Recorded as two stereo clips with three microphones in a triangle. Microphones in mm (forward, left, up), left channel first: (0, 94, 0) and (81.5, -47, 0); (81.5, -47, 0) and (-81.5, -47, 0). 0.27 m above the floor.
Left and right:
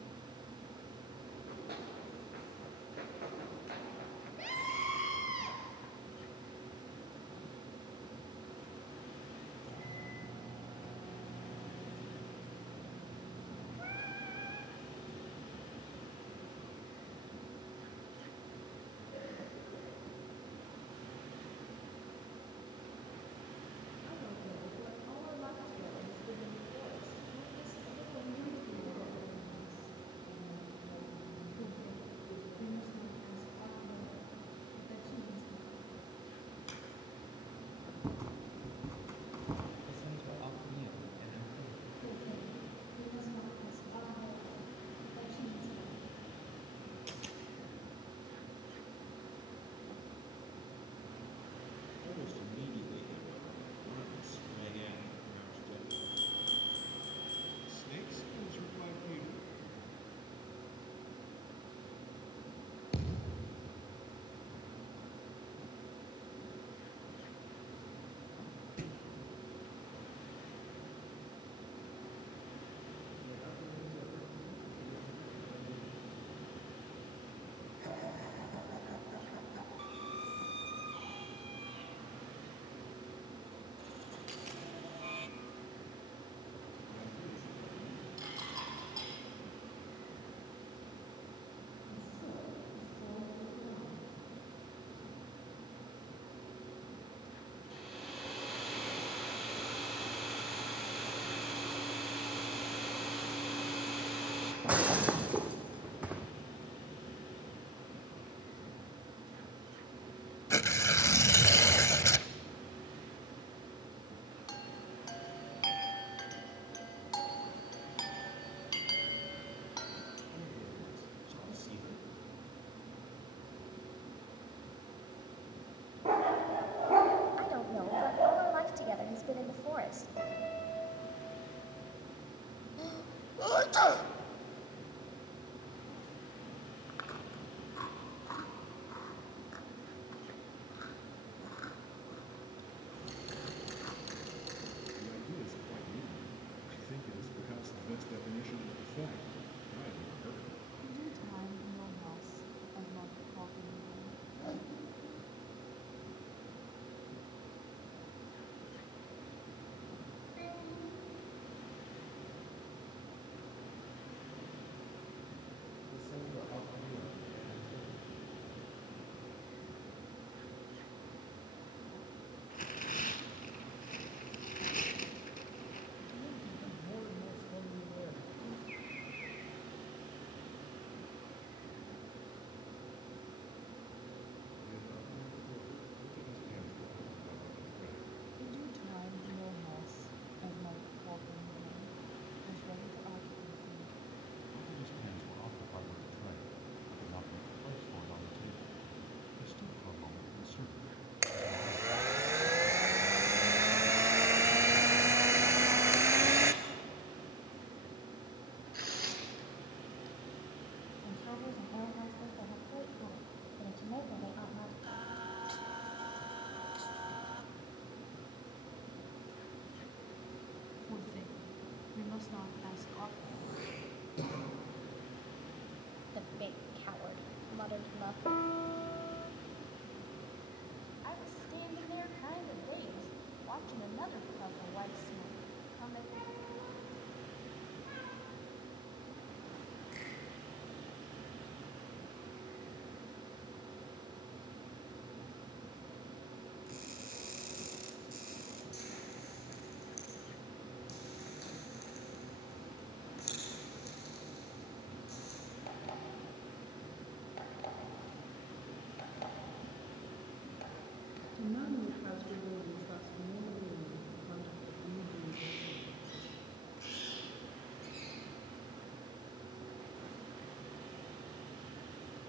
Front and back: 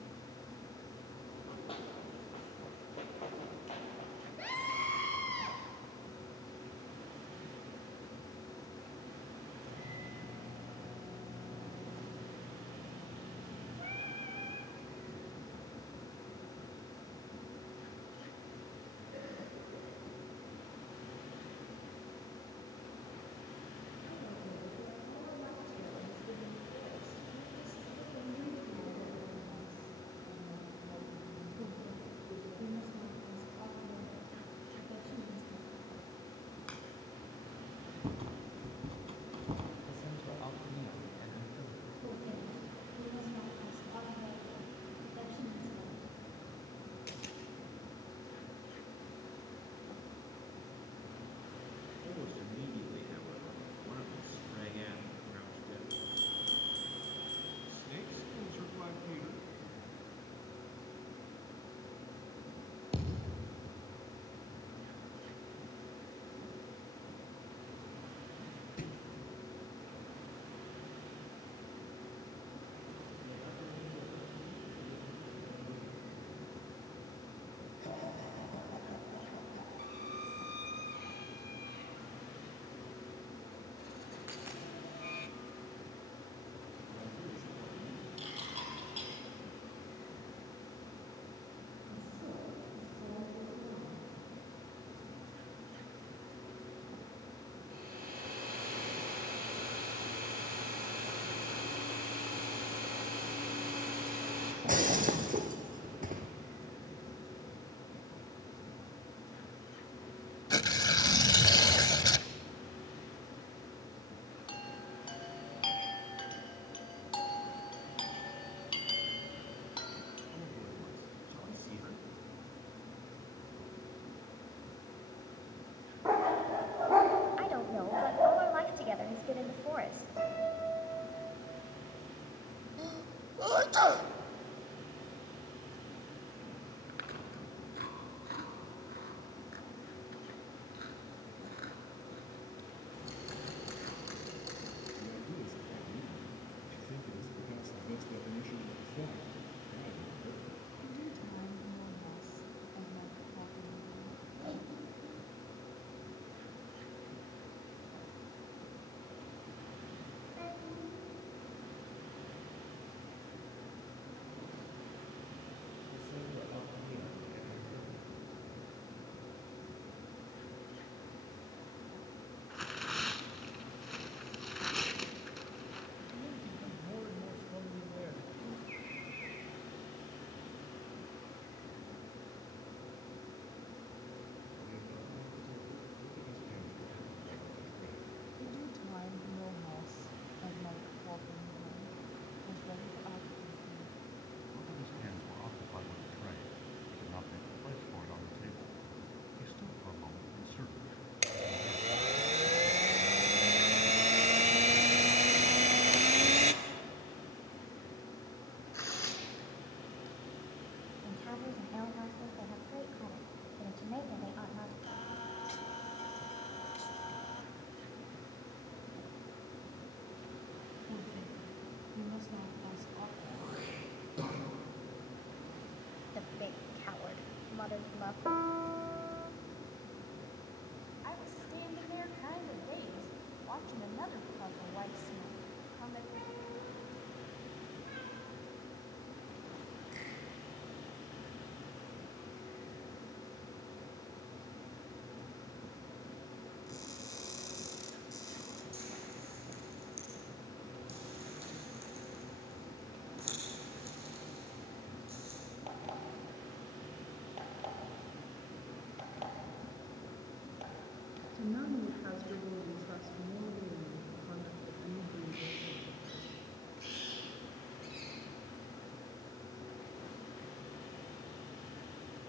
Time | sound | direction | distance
1.3 | running footsteps | 60° right | 7 m
4.4 | a scream | 80° left | 5.5 m
9.6 | a microwave | 170° left | 7 m
13.8 | singing | 125° right | 1.6 m
19.1 | a cough | 170° left | 7 m
24.0 | a woman speaking | 10° right | 4.5 m
28.2 | a woman speaking | 105° left | 7.5 m
31.6 | a woman speaking | 130° left | 4.5 m
36.7 | a crack | 80° left | 3 m
38.0 | a rattle | 130° right | 1.7 m
39.9 | a man speaking | 55° right | 2 m
42.0 | a woman speaking | 140° left | 8 m
47.1 | a dropped coin | 10° right | 3.5 m
52.0 | a man speaking | 100° right | 4 m
55.9 | a bell | 60° left | 2.5 m
57.7 | a man speaking | 105° left | 2.5 m
62.9 | a thud | 125° left | 3.5 m
68.8 | a thud | 30° right | 2 m
73.2 | a man speaking | 120° right | 5 m
77.8 | laughter | 40° right | 4.5 m
79.8 | a squeak | 5° right | 1.0 m
84.3 | a dropped coin | 105° right | 6 m
86.9 | a man speaking | 115° left | 6 m
88.2 | dishes clattering | 130° right | 5.5 m
91.9 | a woman speaking | 150° left | 7.5 m
97.7 | a hair dryer | 150° right | 5.5 m
104.6 | breaking glass | 140° right | 1.8 m
110.5 | tearing paper | 55° left | 0.6 m
114.5 | a chime | 55° left | 3 m
120.3 | a man speaking | 105° right | 3 m
126.0 | a dog barking | 110° right | 7 m
127.4 | a woman speaking | 110° right | 1.5 m
130.2 | a piano | 110° right | 8 m
132.8 | a sneeze | 150° left | 1.0 m
136.9 | chewing | 170° right | 2 m
142.9 | ticking | 110° right | 7.5 m
145.0 | a man speaking | 35° left | 3.5 m
150.8 | a woman speaking | 5° left | 1.6 m
154.3 | a whoosh | 165° left | 1.6 m
160.4 | a child speaking | 105° left | 4 m
165.9 | a man speaking | 170° right | 5 m
172.5 | tearing paper | 90° left | 1.3 m
176.0 | a man speaking | 105° left | 1.6 m
178.7 | a bird | 75° right | 4 m
184.7 | a man speaking | 170° right | 5 m
186.0 | a man speaking | 30° right | 5.5 m
188.4 | a woman speaking | 55° right | 1.2 m
194.5 | a man speaking | 80° left | 2.0 m
201.2 | a blender | 135° right | 1.2 m
208.7 | tearing paper | 70° right | 3.5 m
211.0 | a woman speaking | 80° left | 1.6 m
214.8 | singing | 20° right | 1.3 m
220.9 | a woman speaking | 150° right | 1.9 m
223.2 | throat clearing | 120° left | 8 m
226.2 | a woman speaking | 55° right | 1.1 m
228.2 | a piano | 130° left | 0.5 m
231.0 | a woman speaking | 60° left | 2 m
236.1 | a cat meowing | 25° right | 6 m
239.9 | a finger snap | 140° left | 10 m
246.7 | crushing | 65° right | 2.5 m
248.7 | frying | 125° left | 7.5 m
255.7 | an alarm clock | 135° left | 4 m
261.4 | a woman speaking | 115° right | 3 m
265.3 | a bird | 165° right | 7.5 m